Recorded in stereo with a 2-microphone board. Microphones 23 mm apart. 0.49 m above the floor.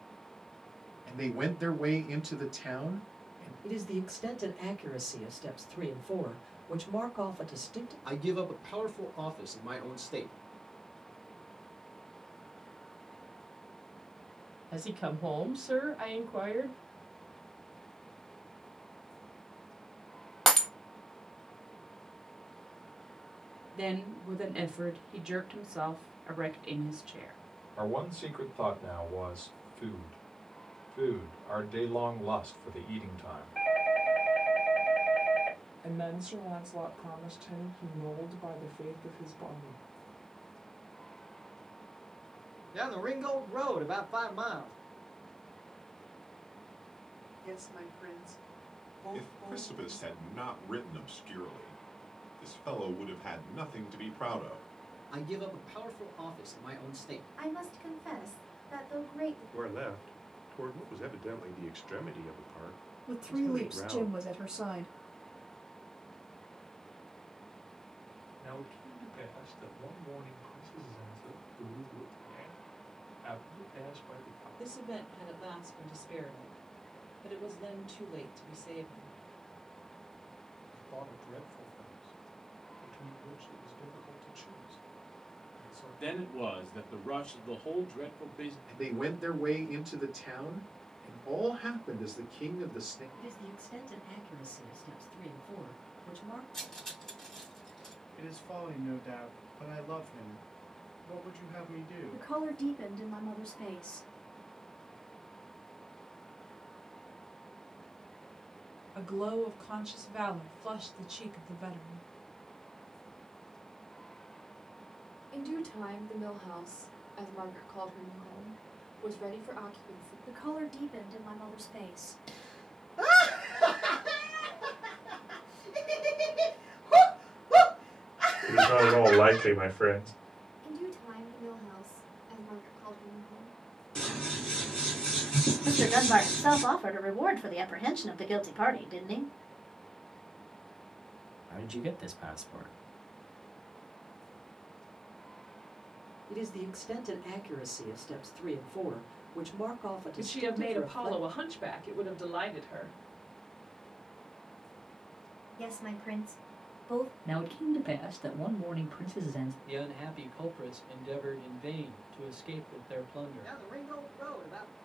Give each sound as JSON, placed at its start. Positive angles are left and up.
{"t": 1.1, "sound": "a man speaking", "side_deg": -10, "distance_m": 0.8}
{"t": 3.6, "sound": "a man speaking", "side_deg": 5, "distance_m": 1.7}
{"t": 8.1, "sound": "a man speaking", "side_deg": -5, "distance_m": 0.7}
{"t": 14.7, "sound": "a woman speaking", "side_deg": -20, "distance_m": 0.8}
{"t": 20.5, "sound": "breaking glass", "side_deg": 5, "distance_m": 0.7}
{"t": 23.8, "sound": "a woman speaking", "side_deg": -20, "distance_m": 0.7}
{"t": 27.8, "sound": "a man speaking", "side_deg": 40, "distance_m": 1.7}
{"t": 33.5, "sound": "a doorbell", "side_deg": 10, "distance_m": 1.7}
{"t": 35.8, "sound": "a woman speaking", "side_deg": -20, "distance_m": 0.8}
{"t": 42.7, "sound": "a man speaking", "side_deg": -20, "distance_m": 0.7}
{"t": 47.4, "sound": "a woman speaking", "side_deg": 10, "distance_m": 0.9}
{"t": 49.1, "sound": "a man speaking", "side_deg": 35, "distance_m": 1.2}
{"t": 55.1, "sound": "a man speaking", "side_deg": 5, "distance_m": 1.2}
{"t": 57.4, "sound": "a woman speaking", "side_deg": 5, "distance_m": 2.0}
{"t": 59.5, "sound": "a man speaking", "side_deg": -10, "distance_m": 0.7}
{"t": 63.1, "sound": "a woman speaking", "side_deg": -20, "distance_m": 1.2}
{"t": 68.4, "sound": "a man speaking", "side_deg": 35, "distance_m": 1.6}
{"t": 74.6, "sound": "a woman speaking", "side_deg": 10, "distance_m": 1.6}
{"t": 80.7, "sound": "a man speaking", "side_deg": 5, "distance_m": 1.8}
{"t": 86.0, "sound": "a man speaking", "side_deg": 40, "distance_m": 0.8}
{"t": 88.7, "sound": "a man speaking", "side_deg": -5, "distance_m": 1.3}
{"t": 93.2, "sound": "a man speaking", "side_deg": 55, "distance_m": 1.7}
{"t": 96.5, "sound": "cutlery clinking", "side_deg": 15, "distance_m": 1.7}
{"t": 98.2, "sound": "a man speaking", "side_deg": 45, "distance_m": 1.1}
{"t": 102.1, "sound": "a woman speaking", "side_deg": 35, "distance_m": 0.9}
{"t": 109.0, "sound": "a woman speaking", "side_deg": -15, "distance_m": 0.9}
{"t": 115.3, "sound": "a woman speaking", "side_deg": 35, "distance_m": 1.8}
{"t": 120.3, "sound": "a woman speaking", "side_deg": 5, "distance_m": 1.1}
{"t": 122.3, "sound": "laughter", "side_deg": 20, "distance_m": 0.7}
{"t": 128.5, "sound": "a man speaking", "side_deg": 35, "distance_m": 1.4}
{"t": 130.6, "sound": "a woman speaking", "side_deg": 15, "distance_m": 2.0}
{"t": 133.9, "sound": "scissors", "side_deg": 50, "distance_m": 1.9}
{"t": 135.6, "sound": "a woman speaking", "side_deg": 45, "distance_m": 1.3}
{"t": 141.5, "sound": "a man speaking", "side_deg": -20, "distance_m": 0.8}
{"t": 146.3, "sound": "a man speaking", "side_deg": 0, "distance_m": 1.4}
{"t": 150.2, "sound": "a woman speaking", "side_deg": 10, "distance_m": 1.7}
{"t": 155.6, "sound": "a woman speaking", "side_deg": 40, "distance_m": 1.6}
{"t": 157.2, "sound": "a man speaking", "side_deg": 10, "distance_m": 0.7}
{"t": 159.7, "sound": "a man speaking", "side_deg": -30, "distance_m": 0.7}
{"t": 163.4, "sound": "a man speaking", "side_deg": 35, "distance_m": 1.1}